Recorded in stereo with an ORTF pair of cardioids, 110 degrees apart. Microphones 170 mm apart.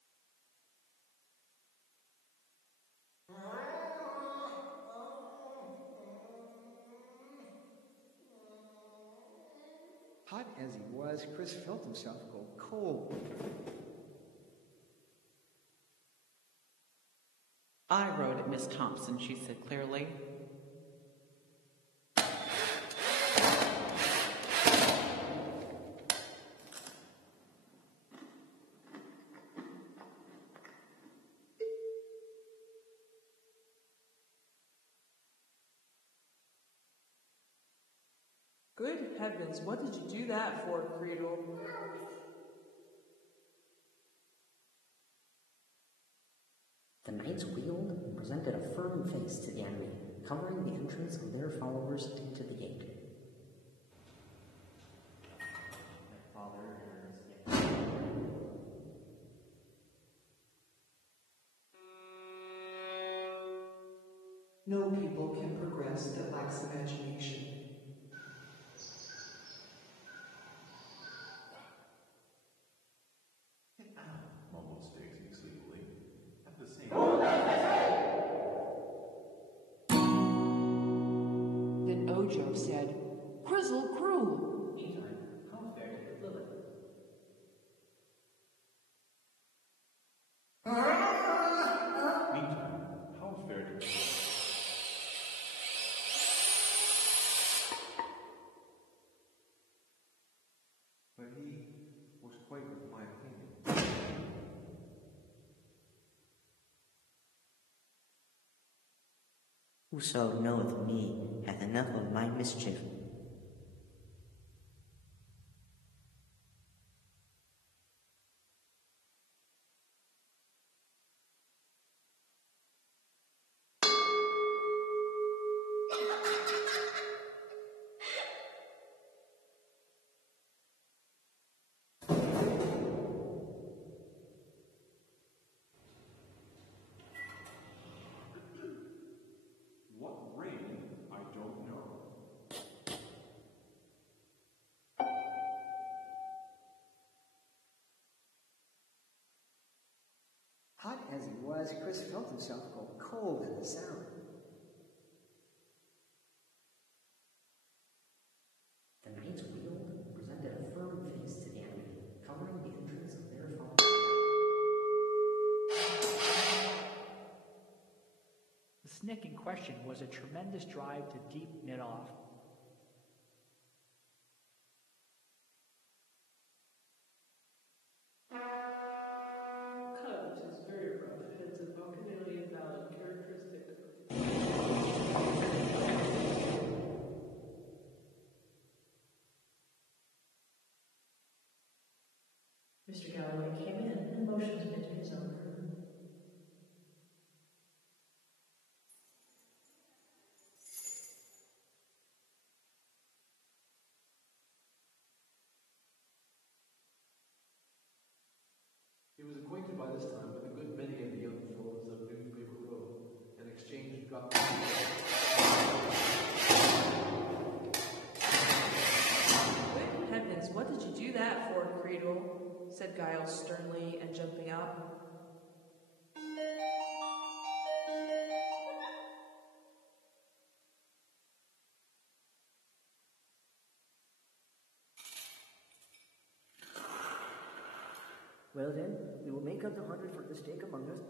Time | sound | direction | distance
3.3 | crying | 20° left | 1.7 m
10.3 | a man speaking | 60° right | 0.6 m
13.1 | crumpling | 10° left | 0.6 m
17.9 | a woman speaking | 55° right | 0.5 m
22.2 | a drill | 70° right | 0.6 m
26.6 | chewing | 10° right | 0.9 m
31.6 | a cowbell | 15° right | 0.6 m
38.8 | a woman speaking | 20° left | 0.7 m
41.5 | a child speaking | 35° left | 1.4 m
47.0 | a man speaking | 25° left | 0.8 m
53.9 | a microwave | straight ahead | 1.6 m
56.1 | a man speaking | 10° left | 1.0 m
57.5 | a whoosh | 30° left | 2.5 m
61.7 | a violin | 65° left | 1.0 m
64.7 | a woman speaking | 65° left | 2.5 m
68.1 | a bird | 55° right | 2.0 m
71.5 | whispering | 10° left | 0.9 m
73.8 | a man speaking | 25° right | 1.5 m
76.9 | a shout | 5° right | 1.3 m
79.9 | a guitar | 30° right | 0.8 m
81.9 | a woman speaking | 40° right | 0.5 m
84.7 | a man speaking | 30° left | 1.8 m
90.7 | crying | 20° left | 1.8 m
92.3 | a man speaking | 40° left | 1.2 m
93.8 | a drill | 40° right | 0.9 m
97.7 | frying | 60° left | 0.6 m
101.2 | a man speaking | 10° left | 0.9 m
103.7 | a whoosh | 15° right | 0.8 m
109.9 | a man speaking | 60° left | 0.5 m
113.0 | an explosion | straight ahead | 2 m
123.8 | a bell | 10° right | 1.8 m
125.9 | laughter | 45° right | 1.1 m
132.0 | crumpling | 25° left | 1.7 m
135.7 | a microwave | 45° right | 2.0 m
138.3 | throat clearing | 30° left | 0.8 m
139.9 | a man speaking | 60° left | 1.0 m
142.5 | writing | 5° right | 0.5 m
145.0 | a piano | 45° left | 0.7 m
150.8 | a man speaking | 15° left | 0.8 m
159.0 | a man speaking | 55° right | 1.5 m
163.8 | a bell | 30° right | 0.6 m
165.7 | a camera shutter | 5° right | 2.5 m
168.8 | a man speaking | 5° left | 0.6 m
178.3 | a trumpet | 60° right | 2.5 m
179.8 | a woman speaking | 50° left | 1.8 m
184.1 | boiling | 40° left | 0.8 m
192.9 | a woman speaking | 70° left | 2.5 m
198.9 | keys jangling | straight ahead | 1.9 m
209.2 | a man speaking | 5° right | 2 m
214.3 | a drill | 50° right | 1.6 m
219.7 | a woman speaking | 65° right | 0.9 m
226.2 | a ringtone | 50° right | 1.9 m
228.7 | a giggle | 20° left | 1.2 m
235.0 | a crack | 40° right | 0.9 m
238.5 | a man speaking | 10° right | 0.8 m